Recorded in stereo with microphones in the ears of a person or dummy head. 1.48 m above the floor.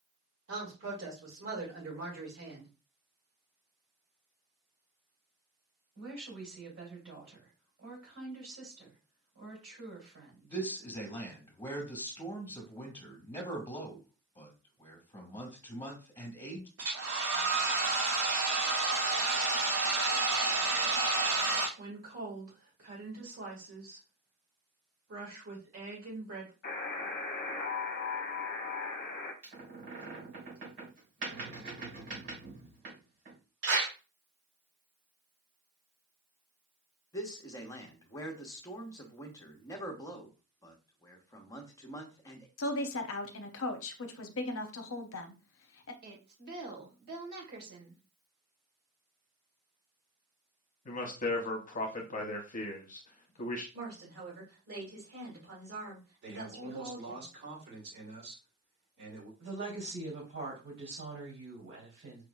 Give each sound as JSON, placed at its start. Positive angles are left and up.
{"t": 0.5, "sound": "a man speaking", "side_deg": -70, "distance_m": 2.0}
{"t": 6.0, "sound": "a woman speaking", "side_deg": -75, "distance_m": 3.0}
{"t": 10.5, "sound": "a man speaking", "side_deg": 15, "distance_m": 1.5}
{"t": 16.8, "sound": "a hair dryer", "side_deg": -70, "distance_m": 1.2}
{"t": 21.8, "sound": "a woman speaking", "side_deg": -80, "distance_m": 1.9}
{"t": 26.6, "sound": "a buzzer", "side_deg": 50, "distance_m": 0.8}
{"t": 29.4, "sound": "a squeak", "side_deg": -60, "distance_m": 2.5}
{"t": 33.6, "sound": "a clap", "side_deg": -80, "distance_m": 2.5}
{"t": 37.1, "sound": "a man speaking", "side_deg": 25, "distance_m": 0.8}
{"t": 42.6, "sound": "a woman speaking", "side_deg": 75, "distance_m": 0.7}
{"t": 46.0, "sound": "a woman speaking", "side_deg": -70, "distance_m": 1.5}
{"t": 50.9, "sound": "a man speaking", "side_deg": 55, "distance_m": 0.9}
{"t": 53.7, "sound": "a woman speaking", "side_deg": -75, "distance_m": 2.5}
{"t": 56.2, "sound": "a man speaking", "side_deg": -65, "distance_m": 2.5}
{"t": 59.4, "sound": "a woman speaking", "side_deg": -70, "distance_m": 2.5}